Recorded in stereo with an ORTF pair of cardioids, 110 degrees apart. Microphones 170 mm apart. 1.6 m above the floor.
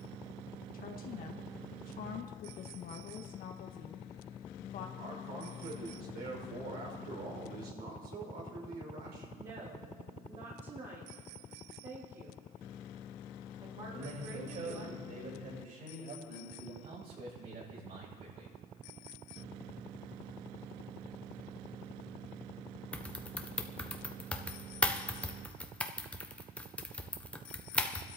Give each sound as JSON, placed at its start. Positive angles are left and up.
{"t": 0.7, "sound": "a woman speaking", "azimuth_deg": 60, "distance_m": 1.4}
{"t": 5.0, "sound": "a man speaking", "azimuth_deg": -60, "distance_m": 5.0}
{"t": 9.4, "sound": "a woman speaking", "azimuth_deg": -45, "distance_m": 3.5}
{"t": 13.9, "sound": "a man speaking", "azimuth_deg": -55, "distance_m": 8.0}
{"t": 16.8, "sound": "a man speaking", "azimuth_deg": -60, "distance_m": 7.0}
{"t": 22.9, "sound": "typing on a keyboard", "azimuth_deg": 5, "distance_m": 1.1}